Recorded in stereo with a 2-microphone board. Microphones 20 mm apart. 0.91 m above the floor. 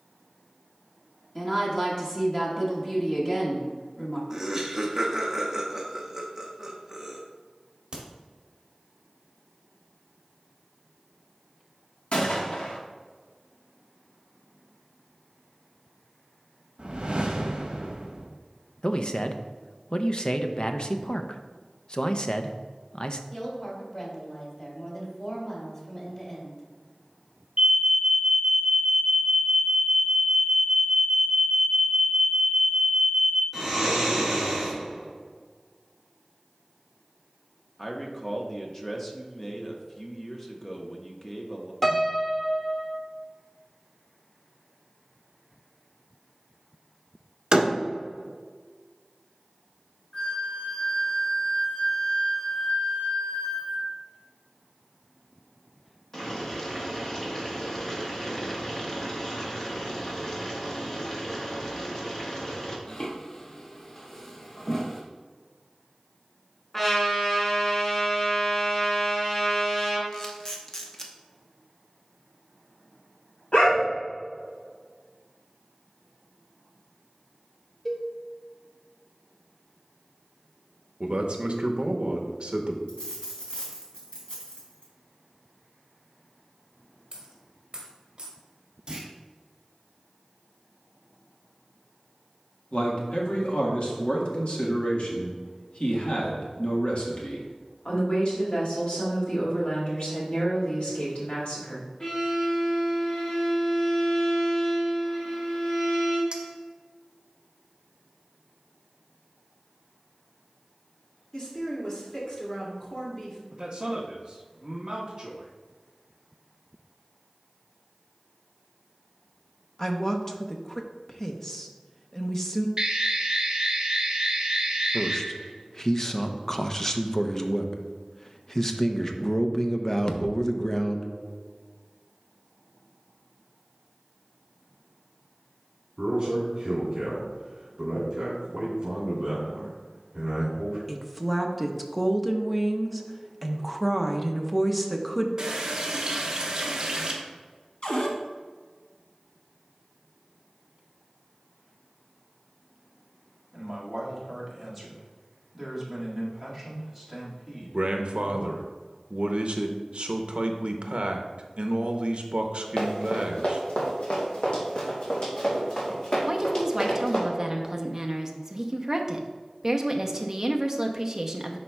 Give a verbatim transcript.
And I'd like to see that little beauty again, remarked. So he said, what do you say to Battersea Park? So I said, I s- The old park of Brenton lies there, more than four miles from end to end. I recall the address you made a few years ago when you gave a... Well, that's Mister Ballwad, said the... Like every artist worth consideration, he had no recipe. On the way to the vessel, some of the overlanders had narrowly escaped a massacre. His theory was fixed around corned beef. But that son of his, Mountjoy. I walked with a quick pace, and we soon... First, he sought cautiously for his weapon, his fingers groping about over the ground. Girls are kill cattle, but I got quite fond of that one. And I hope it flapped its golden wings and cried in a voice that could... And my wild heart answered, there has been an impassioned stampede. Grandfather, what is it so tightly packed in all these buckskin bags? Why didn't his wife tell him of that unpleasant mannerism so he can correct it? Bears witness to the universal appreciation of the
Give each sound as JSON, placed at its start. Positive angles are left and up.
{"t": 1.4, "sound": "a woman speaking", "side_deg": 20, "distance_m": 1.1}
{"t": 4.3, "sound": "laughter", "side_deg": -15, "distance_m": 0.7}
{"t": 7.9, "sound": "a crack", "side_deg": -35, "distance_m": 1.9}
{"t": 12.1, "sound": "a gunshot", "side_deg": 60, "distance_m": 1.2}
{"t": 16.8, "sound": "a whoosh", "side_deg": -60, "distance_m": 1.1}
{"t": 18.8, "sound": "a man speaking", "side_deg": 50, "distance_m": 0.5}
{"t": 23.3, "sound": "a woman speaking", "side_deg": 30, "distance_m": 2.5}
{"t": 27.6, "sound": "an alarm", "side_deg": -45, "distance_m": 2.5}
{"t": 33.5, "sound": "snoring", "side_deg": 5, "distance_m": 2.5}
{"t": 37.8, "sound": "a man speaking", "side_deg": 20, "distance_m": 0.8}
{"t": 41.8, "sound": "a piano", "side_deg": 0, "distance_m": 0.9}
{"t": 47.5, "sound": "a door slam", "side_deg": -35, "distance_m": 1.4}
{"t": 50.1, "sound": "a flute", "side_deg": 55, "distance_m": 2.5}
{"t": 56.1, "sound": "boiling", "side_deg": 35, "distance_m": 1.3}
{"t": 62.9, "sound": "footsteps", "side_deg": 30, "distance_m": 1.1}
{"t": 66.7, "sound": "a trumpet", "side_deg": 10, "distance_m": 2.0}
{"t": 70.1, "sound": "a camera shutter", "side_deg": 30, "distance_m": 0.9}
{"t": 73.5, "sound": "a dog barking", "side_deg": 70, "distance_m": 2.5}
{"t": 77.8, "sound": "a cowbell", "side_deg": 15, "distance_m": 1.4}
{"t": 81.0, "sound": "a man speaking", "side_deg": -55, "distance_m": 0.9}
{"t": 82.9, "sound": "a dropped coin", "side_deg": 55, "distance_m": 2.0}
{"t": 87.1, "sound": "a dropped coin", "side_deg": -40, "distance_m": 1.6}
{"t": 88.9, "sound": "a clunk", "side_deg": -40, "distance_m": 1.8}
{"t": 92.7, "sound": "a man speaking", "side_deg": 70, "distance_m": 1.4}
{"t": 97.8, "sound": "a woman speaking", "side_deg": 65, "distance_m": 2.5}
{"t": 102.0, "sound": "a violin", "side_deg": 50, "distance_m": 2.0}
{"t": 106.3, "sound": "a clink", "side_deg": -50, "distance_m": 0.7}
{"t": 111.3, "sound": "a woman speaking", "side_deg": 45, "distance_m": 2.0}
{"t": 113.5, "sound": "a man speaking", "side_deg": -25, "distance_m": 1.1}
{"t": 119.8, "sound": "a woman speaking", "side_deg": 25, "distance_m": 0.7}
{"t": 122.8, "sound": "an alarm", "side_deg": -35, "distance_m": 1.5}
{"t": 124.9, "sound": "a man speaking", "side_deg": 30, "distance_m": 0.6}
{"t": 130.1, "sound": "a thud", "side_deg": 40, "distance_m": 0.5}
{"t": 136.0, "sound": "a man speaking", "side_deg": -40, "distance_m": 2.5}
{"t": 140.9, "sound": "a woman speaking", "side_deg": 0, "distance_m": 0.6}
{"t": 145.4, "sound": "a running tap", "side_deg": -30, "distance_m": 1.1}
{"t": 147.8, "sound": "a cupboard door", "side_deg": 45, "distance_m": 1.2}
{"t": 153.5, "sound": "a man speaking", "side_deg": 5, "distance_m": 1.9}
{"t": 157.7, "sound": "a man speaking", "side_deg": -60, "distance_m": 0.7}
{"t": 162.8, "sound": "running footsteps", "side_deg": 50, "distance_m": 1.9}
{"t": 166.3, "sound": "a woman speaking", "side_deg": -20, "distance_m": 0.7}